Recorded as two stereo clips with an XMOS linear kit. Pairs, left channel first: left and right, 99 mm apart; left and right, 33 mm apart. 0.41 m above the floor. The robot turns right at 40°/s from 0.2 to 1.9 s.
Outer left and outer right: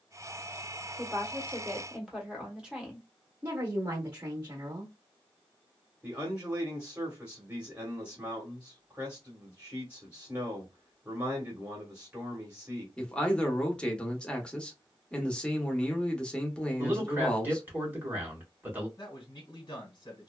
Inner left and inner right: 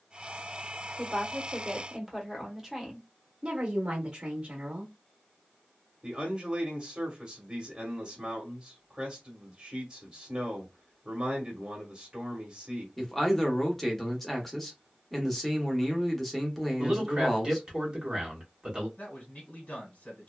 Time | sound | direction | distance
1.0 | a woman speaking | 15° right (ahead or behind) | 1.2 m
3.4 | a woman speaking | 25° right (ahead or behind) | 0.9 m
6.0 | a man speaking | 15° right (ahead or behind) | 1.1 m
13.0 | a man speaking | 10° left (ahead or behind) | 0.8 m
16.8 | a man speaking | 20° right (ahead or behind) | 1.4 m
19.0 | a man speaking | 50° left (ahead or behind) | 1.6 m